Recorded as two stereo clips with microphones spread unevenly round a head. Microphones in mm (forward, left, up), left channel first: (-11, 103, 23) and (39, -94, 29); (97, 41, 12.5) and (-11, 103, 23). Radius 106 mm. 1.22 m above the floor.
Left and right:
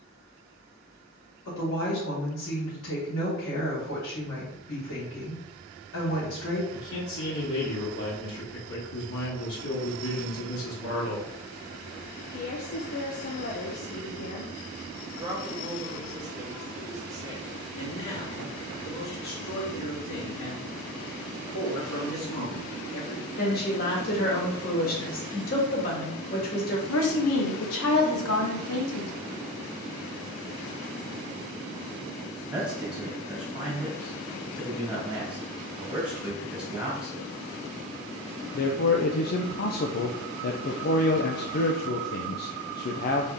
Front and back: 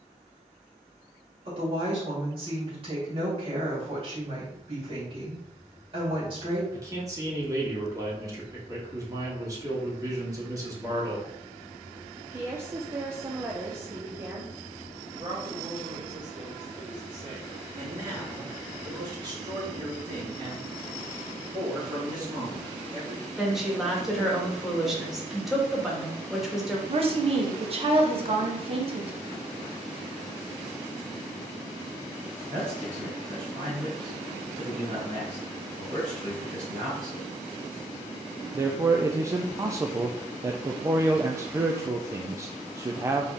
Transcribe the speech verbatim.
But the wise woman seemed to take no care of what she might be thinking, and went straight. "I can't see any lady," replied Mister Pickwick, whose mind was filled with visions of Missus Bardell. "Here, sister, are some letters," he began. "Throughout the rules of existence, it is the same. And now, the most extraordinary thing happened. For, from this moment, every—" Then she laughed at her own foolishness, and took the bundle, which was directed. "Mercy me! the child has gone and fainted." Nut sticks are for such fine lips, typically not next. Birch twigs are just the opposite. Therefore it is impossible that corporeal and spiritual things should have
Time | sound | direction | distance
1.4 | a woman speaking | 110° left | 2.5 m
6.7 | a man speaking | 90° left | 2 m
12.3 | a woman speaking | 80° left | 0.7 m
15.1 | a man speaking | 150° right | 1.0 m
17.8 | a man speaking | 100° left | 2.5 m
23.4 | a woman speaking | 65° left | 1.8 m
26.9 | a woman speaking | 115° left | 1.2 m
32.5 | a man speaking | 155° right | 2 m
38.5 | a man speaking | 85° left | 0.5 m